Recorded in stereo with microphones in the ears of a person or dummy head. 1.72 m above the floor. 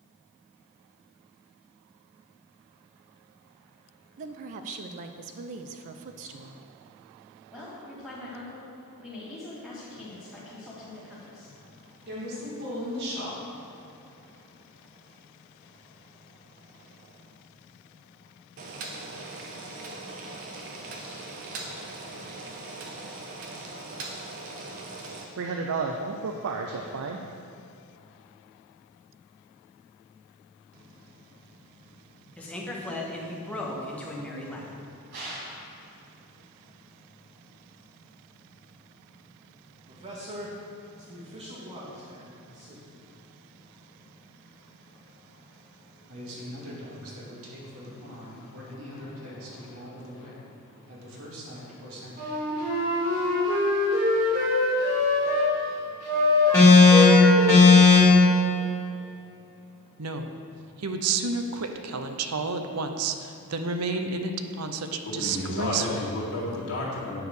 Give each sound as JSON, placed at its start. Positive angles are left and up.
{"t": 4.2, "sound": "a woman speaking", "side_deg": -45, "distance_m": 0.6}
{"t": 7.5, "sound": "a woman speaking", "side_deg": 0, "distance_m": 3.0}
{"t": 12.1, "sound": "a woman speaking", "side_deg": -55, "distance_m": 3.0}
{"t": 18.6, "sound": "boiling", "side_deg": -40, "distance_m": 0.8}
{"t": 25.4, "sound": "a man speaking", "side_deg": -70, "distance_m": 0.6}
{"t": 32.4, "sound": "a man speaking", "side_deg": 5, "distance_m": 1.5}
{"t": 35.1, "sound": "a gunshot", "side_deg": -55, "distance_m": 3.0}
{"t": 39.9, "sound": "a man speaking", "side_deg": -35, "distance_m": 2.0}
{"t": 46.1, "sound": "a man speaking", "side_deg": -80, "distance_m": 3.0}
{"t": 52.2, "sound": "a flute", "side_deg": -45, "distance_m": 3.0}
{"t": 56.5, "sound": "an alarm", "side_deg": 15, "distance_m": 3.0}
{"t": 60.0, "sound": "a woman speaking", "side_deg": -85, "distance_m": 0.8}
{"t": 65.0, "sound": "a man speaking", "side_deg": 75, "distance_m": 2.5}